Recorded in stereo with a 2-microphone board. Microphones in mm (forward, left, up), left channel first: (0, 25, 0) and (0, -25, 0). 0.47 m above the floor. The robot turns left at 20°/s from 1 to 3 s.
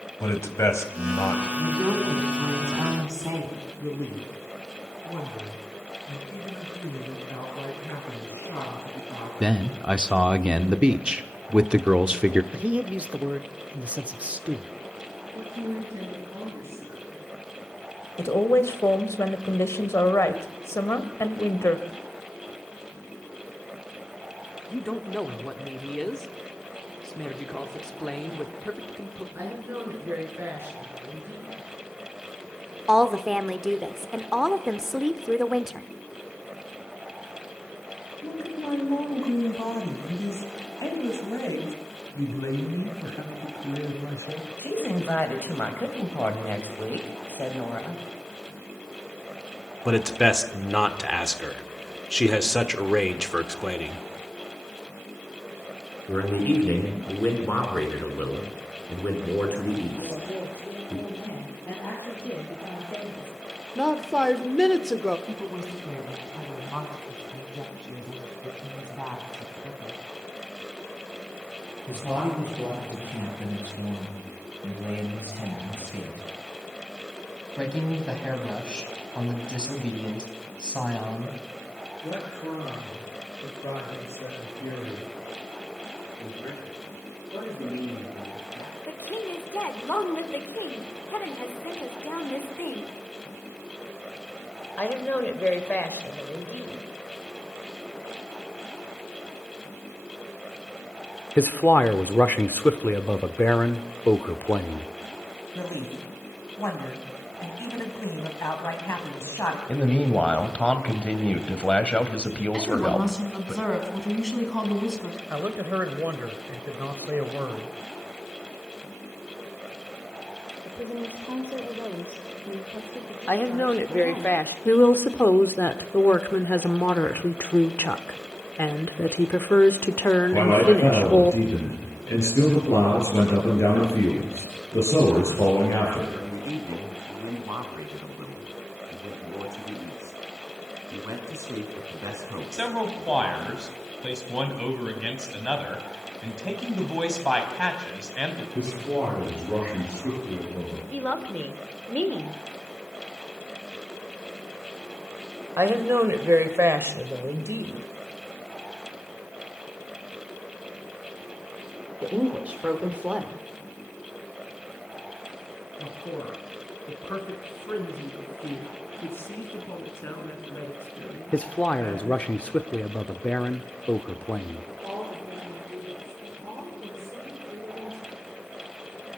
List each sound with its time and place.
0.2 s a man speaking: 65° left (ahead or behind), 3 m; by 1.5 s 60° left (ahead or behind), 3 m
1.6 s a woman speaking: 60° right (ahead or behind), 5 m; by 3.6 s 75° right (ahead or behind), 5 m
3.8 s a man speaking: 60° left (ahead or behind), 5 m
9.4 s a man speaking: 20° right (ahead or behind), 0.9 m
12.5 s a man speaking: 25° right (ahead or behind), 0.7 m
15.3 s a woman speaking: 55° right (ahead or behind), 6.5 m
18.2 s a woman speaking: 65° left (ahead or behind), 1.8 m
24.7 s a man speaking: 10° left (ahead or behind), 1.3 m
29.4 s a woman speaking: 45° right (ahead or behind), 6.5 m
32.9 s a woman speaking: 10° right (ahead or behind), 0.9 m
38.2 s a woman speaking: 70° left (ahead or behind), 3.5 m
42.1 s a man speaking: 70° left (ahead or behind), 3.5 m
44.6 s a woman speaking: 35° left (ahead or behind), 3 m
49.9 s a man speaking: 10° right (ahead or behind), 1.1 m
56.1 s a man speaking: 40° left (ahead or behind), 4.5 m
60.0 s a woman speaking: 40° left (ahead or behind), 9 m
63.8 s a woman speaking: 5° left (ahead or behind), 1.1 m
65.3 s a woman speaking: 20° right (ahead or behind), 4 m
71.9 s a man speaking: 35° right (ahead or behind), 9.5 m
77.6 s a man speaking: 20° left (ahead or behind), 4 m
82.0 s a man speaking: 80° left, 8 m
86.2 s a man speaking: 70° left (ahead or behind), 8.5 m
88.9 s a woman speaking: 40° left (ahead or behind), 1.7 m
94.8 s a woman speaking: 35° left (ahead or behind), 2.0 m
101.4 s a man speaking: 40° left (ahead or behind), 0.9 m
105.5 s a man speaking: 55° left (ahead or behind), 3.5 m
109.7 s a man speaking: 20° left (ahead or behind), 2 m
112.5 s a woman speaking: 10° left (ahead or behind), 4 m
115.3 s a man speaking: 40° right (ahead or behind), 1.8 m
120.7 s a woman speaking: 50° right (ahead or behind), 1.3 m
123.3 s a woman speaking: 35° left (ahead or behind), 0.8 m
124.7 s a woman speaking: 40° left (ahead or behind), 1.0 m
130.3 s a man speaking: 75° left (ahead or behind), 7.5 m
136.1 s a man speaking: 75° right (ahead or behind), 4 m
142.5 s a man speaking: 10° right (ahead or behind), 3.5 m
148.6 s a man speaking: 20° right (ahead or behind), 9.5 m
150.9 s a woman speaking: 25° left (ahead or behind), 1.6 m
155.6 s a woman speaking: 60° right (ahead or behind), 1.8 m
162.0 s a woman speaking: 30° right (ahead or behind), 1.7 m
165.8 s a man speaking: 55° left (ahead or behind), 4 m
171.3 s a man speaking: 25° left (ahead or behind), 0.7 m
174.8 s a woman speaking: 55° right (ahead or behind), 7 m